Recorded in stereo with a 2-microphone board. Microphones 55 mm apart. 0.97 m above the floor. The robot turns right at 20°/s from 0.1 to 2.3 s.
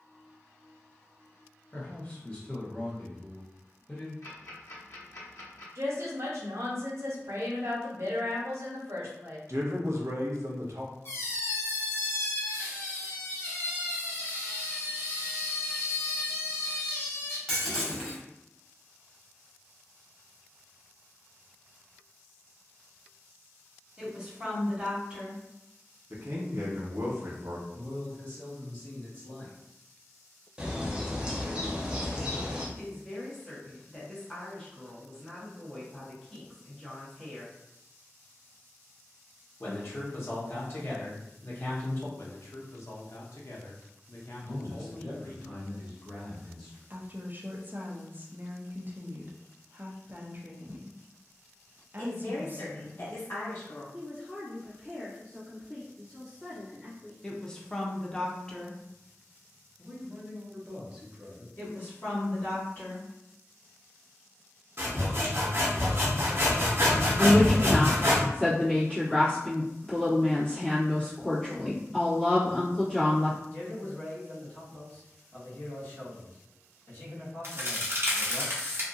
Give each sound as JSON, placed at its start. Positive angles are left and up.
{"t": 1.7, "sound": "a man speaking", "side_deg": 30, "distance_m": 1.0}
{"t": 4.2, "sound": "ticking", "side_deg": 55, "distance_m": 0.8}
{"t": 5.8, "sound": "a woman speaking", "side_deg": -60, "distance_m": 1.0}
{"t": 9.5, "sound": "a man speaking", "side_deg": -65, "distance_m": 0.7}
{"t": 11.1, "sound": "a squeak", "side_deg": 55, "distance_m": 0.9}
{"t": 17.5, "sound": "breaking glass", "side_deg": 5, "distance_m": 1.6}
{"t": 24.0, "sound": "a woman speaking", "side_deg": -15, "distance_m": 1.6}
{"t": 26.1, "sound": "a man speaking", "side_deg": -60, "distance_m": 1.0}
{"t": 27.7, "sound": "a man speaking", "side_deg": 30, "distance_m": 1.8}
{"t": 30.6, "sound": "a bird", "side_deg": -20, "distance_m": 0.6}
{"t": 32.8, "sound": "a woman speaking", "side_deg": 10, "distance_m": 1.3}
{"t": 39.6, "sound": "a man speaking", "side_deg": 50, "distance_m": 1.1}
{"t": 42.2, "sound": "a man speaking", "side_deg": 60, "distance_m": 0.7}
{"t": 44.4, "sound": "a man speaking", "side_deg": 5, "distance_m": 1.5}
{"t": 46.9, "sound": "a woman speaking", "side_deg": -35, "distance_m": 0.5}
{"t": 52.0, "sound": "a woman speaking", "side_deg": 55, "distance_m": 1.1}
{"t": 53.9, "sound": "a woman speaking", "side_deg": 20, "distance_m": 1.3}
{"t": 57.2, "sound": "a woman speaking", "side_deg": 15, "distance_m": 0.5}
{"t": 59.8, "sound": "a man speaking", "side_deg": -20, "distance_m": 0.9}
{"t": 61.6, "sound": "a woman speaking", "side_deg": 50, "distance_m": 1.5}
{"t": 64.8, "sound": "sawing", "side_deg": -45, "distance_m": 0.9}
{"t": 67.2, "sound": "a woman speaking", "side_deg": 20, "distance_m": 1.2}
{"t": 73.5, "sound": "a man speaking", "side_deg": 50, "distance_m": 1.9}
{"t": 77.4, "sound": "a crack", "side_deg": -45, "distance_m": 0.9}